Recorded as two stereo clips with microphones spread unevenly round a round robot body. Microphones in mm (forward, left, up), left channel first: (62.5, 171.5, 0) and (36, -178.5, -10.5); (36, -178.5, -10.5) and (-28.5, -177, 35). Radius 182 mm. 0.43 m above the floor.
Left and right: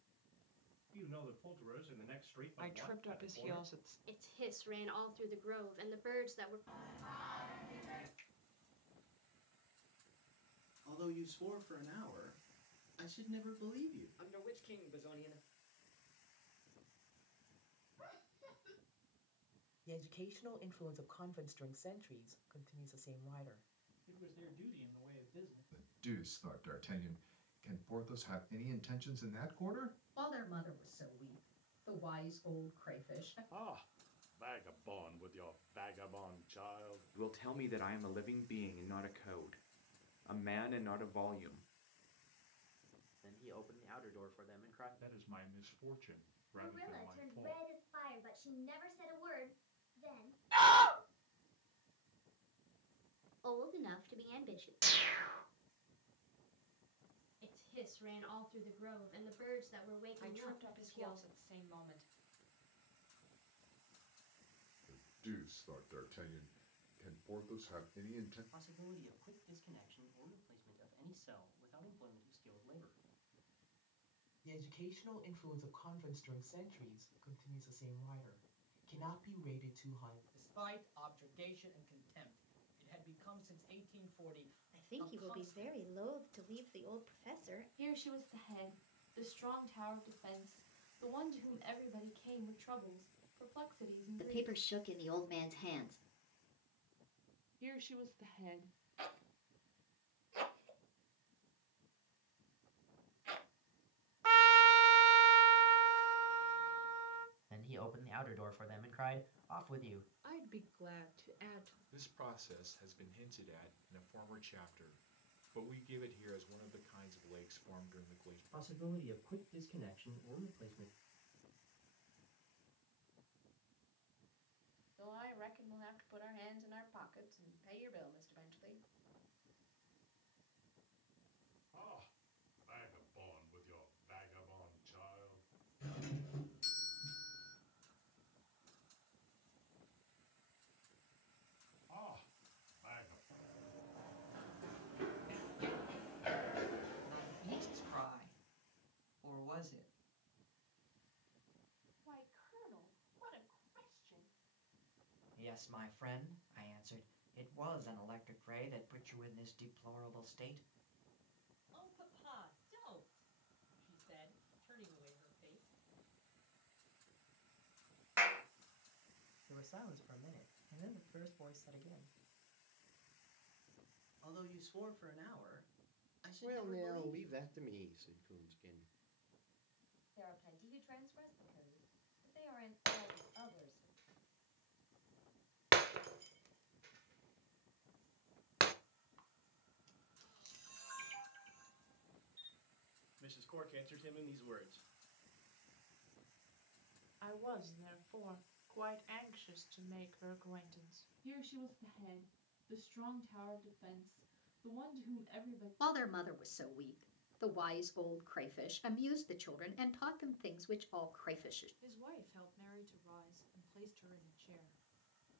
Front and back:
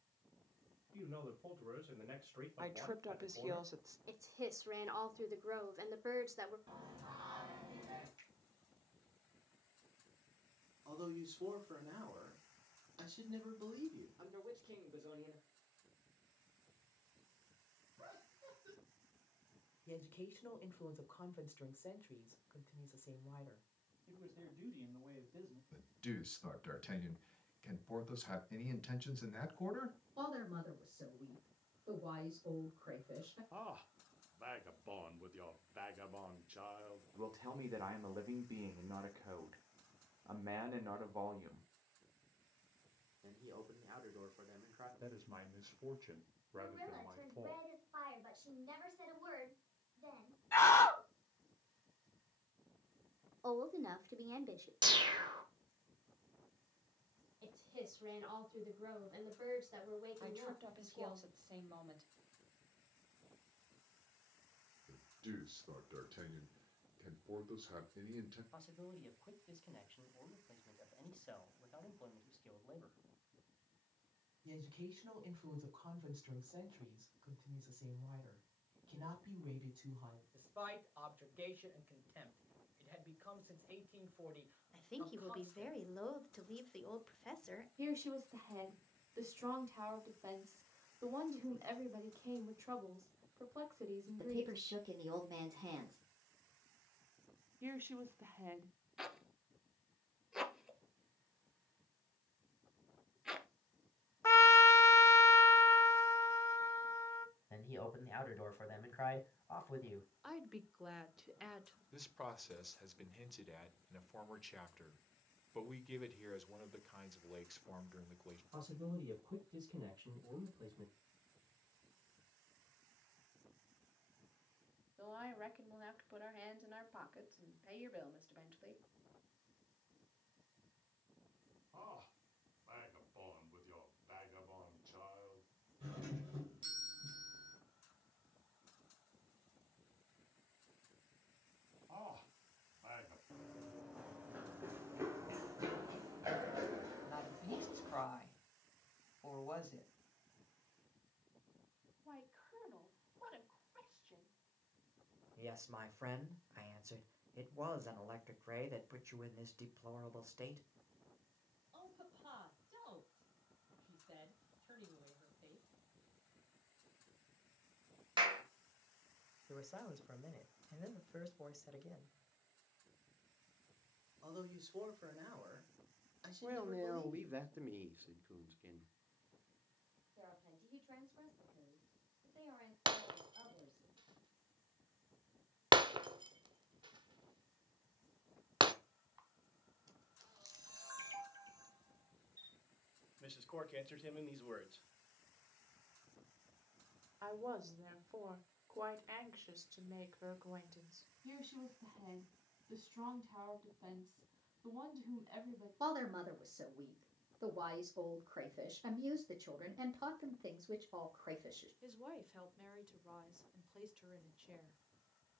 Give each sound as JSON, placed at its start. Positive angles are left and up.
{"t": 0.9, "sound": "a man speaking", "azimuth_deg": -150, "distance_m": 3.0}
{"t": 2.6, "sound": "a woman speaking", "azimuth_deg": -115, "distance_m": 1.1}
{"t": 4.1, "sound": "a woman speaking", "azimuth_deg": -110, "distance_m": 1.3}
{"t": 6.7, "sound": "singing", "azimuth_deg": 175, "distance_m": 1.5}
{"t": 8.2, "sound": "a finger snap", "azimuth_deg": 160, "distance_m": 3.5}
{"t": 10.8, "sound": "a man speaking", "azimuth_deg": -165, "distance_m": 4.0}
{"t": 14.2, "sound": "a man speaking", "azimuth_deg": 125, "distance_m": 1.4}
{"t": 18.0, "sound": "laughter", "azimuth_deg": 175, "distance_m": 3.0}
{"t": 19.9, "sound": "a woman speaking", "azimuth_deg": 0, "distance_m": 1.5}
{"t": 24.1, "sound": "a man speaking", "azimuth_deg": -135, "distance_m": 3.0}
{"t": 25.7, "sound": "a man speaking", "azimuth_deg": -65, "distance_m": 3.0}
{"t": 30.2, "sound": "a woman speaking", "azimuth_deg": 140, "distance_m": 1.9}
{"t": 33.5, "sound": "a man speaking", "azimuth_deg": -20, "distance_m": 0.7}
{"t": 37.1, "sound": "a man speaking", "azimuth_deg": 110, "distance_m": 0.8}
{"t": 43.2, "sound": "a man speaking", "azimuth_deg": 175, "distance_m": 1.0}
{"t": 45.0, "sound": "a man speaking", "azimuth_deg": -135, "distance_m": 2.0}
{"t": 46.5, "sound": "a woman speaking", "azimuth_deg": -170, "distance_m": 4.5}
{"t": 50.5, "sound": "a scream", "azimuth_deg": -20, "distance_m": 2.5}
{"t": 53.4, "sound": "a woman speaking", "azimuth_deg": -115, "distance_m": 1.4}
{"t": 54.8, "sound": "a whoosh", "azimuth_deg": -150, "distance_m": 1.5}
{"t": 57.4, "sound": "a woman speaking", "azimuth_deg": -155, "distance_m": 4.0}
{"t": 60.2, "sound": "a woman speaking", "azimuth_deg": -150, "distance_m": 2.5}
{"t": 64.9, "sound": "a man speaking", "azimuth_deg": -170, "distance_m": 1.4}
{"t": 68.5, "sound": "a man speaking", "azimuth_deg": -55, "distance_m": 2.5}
{"t": 74.4, "sound": "a woman speaking", "azimuth_deg": 165, "distance_m": 3.5}
{"t": 80.3, "sound": "a man speaking", "azimuth_deg": -95, "distance_m": 2.5}
{"t": 84.7, "sound": "a woman speaking", "azimuth_deg": -35, "distance_m": 1.4}
{"t": 87.8, "sound": "a woman speaking", "azimuth_deg": -120, "distance_m": 2.0}
{"t": 94.2, "sound": "a woman speaking", "azimuth_deg": 115, "distance_m": 0.9}
{"t": 97.6, "sound": "a woman speaking", "azimuth_deg": -75, "distance_m": 1.0}
{"t": 99.0, "sound": "a zipper", "azimuth_deg": -105, "distance_m": 1.5}
{"t": 104.2, "sound": "a trumpet", "azimuth_deg": -55, "distance_m": 1.2}
{"t": 107.5, "sound": "a man speaking", "azimuth_deg": -5, "distance_m": 2.5}
{"t": 110.2, "sound": "a woman speaking", "azimuth_deg": -45, "distance_m": 1.2}
{"t": 111.9, "sound": "a man speaking", "azimuth_deg": -55, "distance_m": 1.6}
{"t": 118.5, "sound": "a man speaking", "azimuth_deg": -175, "distance_m": 4.0}
{"t": 125.0, "sound": "a woman speaking", "azimuth_deg": -100, "distance_m": 3.0}
{"t": 131.7, "sound": "a man speaking", "azimuth_deg": -165, "distance_m": 4.5}
{"t": 135.8, "sound": "a doorbell", "azimuth_deg": 140, "distance_m": 3.5}
{"t": 141.9, "sound": "a man speaking", "azimuth_deg": -170, "distance_m": 4.5}
{"t": 143.3, "sound": "running footsteps", "azimuth_deg": -100, "distance_m": 2.0}
{"t": 147.0, "sound": "a woman speaking", "azimuth_deg": -50, "distance_m": 2.5}
{"t": 152.1, "sound": "a woman speaking", "azimuth_deg": -90, "distance_m": 3.0}
{"t": 155.4, "sound": "a man speaking", "azimuth_deg": -115, "distance_m": 2.0}
{"t": 161.7, "sound": "a woman speaking", "azimuth_deg": -170, "distance_m": 3.5}
{"t": 168.2, "sound": "a clap", "azimuth_deg": 180, "distance_m": 1.5}
{"t": 169.5, "sound": "a man speaking", "azimuth_deg": -75, "distance_m": 2.0}
{"t": 174.2, "sound": "a man speaking", "azimuth_deg": -140, "distance_m": 2.5}
{"t": 176.4, "sound": "a man speaking", "azimuth_deg": -70, "distance_m": 1.1}
{"t": 180.2, "sound": "a woman speaking", "azimuth_deg": 150, "distance_m": 2.5}
{"t": 182.9, "sound": "breaking glass", "azimuth_deg": -150, "distance_m": 0.7}
{"t": 189.2, "sound": "a camera shutter", "azimuth_deg": -150, "distance_m": 1.7}
{"t": 193.2, "sound": "a man speaking", "azimuth_deg": -50, "distance_m": 2.0}
{"t": 197.2, "sound": "a woman speaking", "azimuth_deg": -120, "distance_m": 1.8}
{"t": 201.2, "sound": "a woman speaking", "azimuth_deg": -160, "distance_m": 4.5}
{"t": 205.8, "sound": "a woman speaking", "azimuth_deg": 110, "distance_m": 0.9}
{"t": 211.8, "sound": "a woman speaking", "azimuth_deg": -65, "distance_m": 1.5}